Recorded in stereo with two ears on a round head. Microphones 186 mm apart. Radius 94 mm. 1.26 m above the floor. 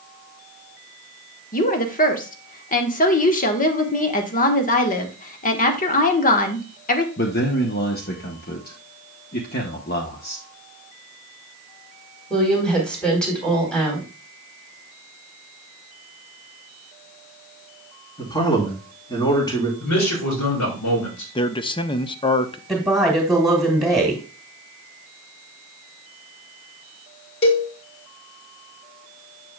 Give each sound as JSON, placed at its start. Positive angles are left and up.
{"t": 1.5, "sound": "a woman speaking", "side_deg": 40, "distance_m": 1.2}
{"t": 7.2, "sound": "a man speaking", "side_deg": 40, "distance_m": 0.9}
{"t": 12.3, "sound": "a woman speaking", "side_deg": 5, "distance_m": 4.0}
{"t": 18.2, "sound": "a man speaking", "side_deg": 20, "distance_m": 3.0}
{"t": 19.8, "sound": "a man speaking", "side_deg": 85, "distance_m": 5.5}
{"t": 21.4, "sound": "a man speaking", "side_deg": 25, "distance_m": 0.5}
{"t": 22.7, "sound": "a woman speaking", "side_deg": -5, "distance_m": 2.0}
{"t": 27.4, "sound": "a cowbell", "side_deg": 30, "distance_m": 1.6}